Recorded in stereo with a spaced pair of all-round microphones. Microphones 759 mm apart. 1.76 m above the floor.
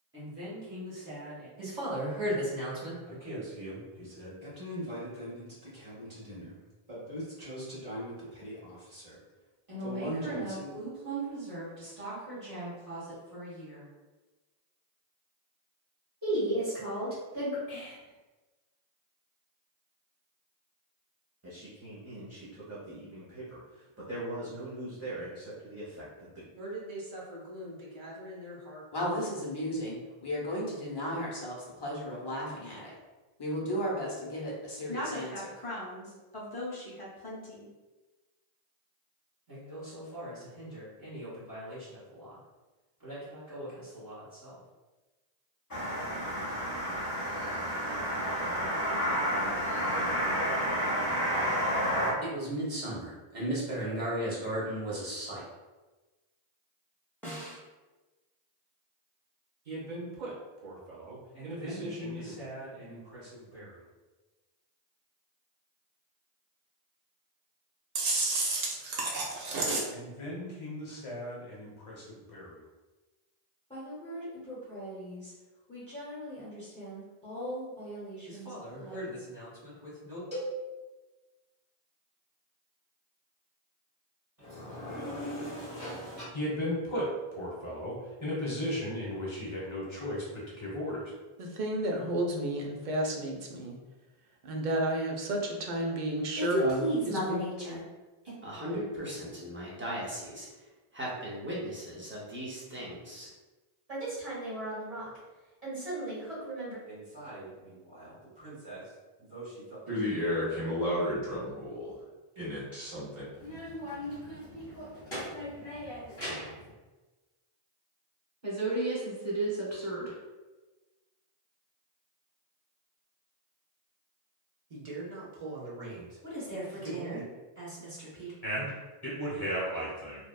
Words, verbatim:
And then came the sad. His father heard of this announcement. "I can't see him," he said. Captain invited them into the cabin to dinner, but Booth chose to dine with the petty officer. And they'll Though make Long her enough Johnson, Blue Plum Preserve to stock her jam closet for a year. He is called the. Gr- As she came in, she took up the evening paper, but there was no news there except to the effect that the Nor did they suffer gloom to gather in their heart. While this is amusing, we are going to deny ourselves the pleasure of laughing at it. We will do our best to give it a Now serious to have answer. crowns, of those she had plenty. I can go so far as to hinder any open violation of the law, but I cannot go against the law itself. It was midsummer, and Miss Berengaria's garden was a sight. He had been put, poor fellow, and in a position the sad and impressive burial. And then came the sad and impressive burial. By the word improprieties, we generally understand all violations. His father of heard of this announcement with no. He had been put, poor fellow, in a position in which he had no choice but to give orders. The thing that holds me and fascinates me, and that I have such a time being sure of, please, is Mother Nature. A hundred persons in my diocese have been witnesses of these things. By this time they were on the rock, and suddenly Hook remembered. Inside, meanwhile, the princess, though she felt. Through the air came a louder drum roll. In it, something. No one who could speak up so play it. As odious as it is absurd. He dared not pull on the reins. What is there for dinner? Asked Mister Peter. And it would have, I think,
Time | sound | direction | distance
0.1 | a man speaking | 15° right (ahead or behind) | 0.9 m
1.6 | a man speaking | 60° right (ahead or behind) | 1.4 m
3.1 | a man speaking | 50° right (ahead or behind) | 1.5 m
4.4 | a man speaking | 55° right (ahead or behind) | 1.3 m
9.7 | a woman speaking | 45° right (ahead or behind) | 0.9 m
16.2 | a woman speaking | 25° right (ahead or behind) | 1.3 m
17.7 | whispering | 55° left (ahead or behind) | 0.8 m
21.4 | a man speaking | 20° right (ahead or behind) | 0.5 m
26.6 | a woman speaking | 80° right | 1.4 m
28.9 | a woman speaking | 35° left (ahead or behind) | 0.6 m
34.9 | a woman speaking | 35° left (ahead or behind) | 0.5 m
39.5 | a man speaking | 25° right (ahead or behind) | 1.1 m
45.7 | a bird | 25° left (ahead or behind) | 0.9 m
52.2 | a man speaking | 65° right (ahead or behind) | 1.2 m
57.2 | a snare drum | 5° left (ahead or behind) | 0.7 m
59.6 | a man speaking | 70° right (ahead or behind) | 1.0 m
61.3 | a man speaking | 35° right (ahead or behind) | 1.0 m
68.0 | chewing | 60° right (ahead or behind) | 0.6 m
69.9 | a man speaking | 50° left (ahead or behind) | 0.8 m
73.7 | a woman speaking | 10° left (ahead or behind) | 0.9 m
78.2 | a man speaking | 30° right (ahead or behind) | 1.5 m
80.3 | a cowbell | 15° right (ahead or behind) | 1.1 m
84.4 | a sliding door | 15° right (ahead or behind) | 1.5 m
86.3 | a man speaking | 40° left (ahead or behind) | 0.9 m
91.4 | a woman speaking | 75° right (ahead or behind) | 0.7 m
96.4 | a woman speaking | 30° right (ahead or behind) | 1.4 m
98.4 | a man speaking | 15° right (ahead or behind) | 0.6 m
103.9 | a woman speaking | 50° right (ahead or behind) | 1.7 m
106.9 | a man speaking | 30° right (ahead or behind) | 1.8 m
109.9 | a man speaking | 40° right (ahead or behind) | 1.3 m
113.3 | a child speaking | 35° left (ahead or behind) | 1.1 m
118.4 | a woman speaking | 20° right (ahead or behind) | 0.9 m
124.7 | a man speaking | 50° right (ahead or behind) | 0.8 m
126.2 | a woman speaking | 25° right (ahead or behind) | 1.1 m
128.4 | a man speaking | 25° left (ahead or behind) | 0.9 m